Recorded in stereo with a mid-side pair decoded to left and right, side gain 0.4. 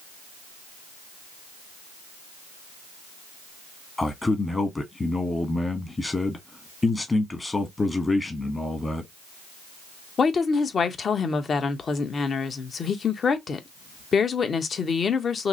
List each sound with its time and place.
4.0 s a man speaking: 30° left, 1.2 m
10.2 s a woman speaking: 50° left, 1.0 m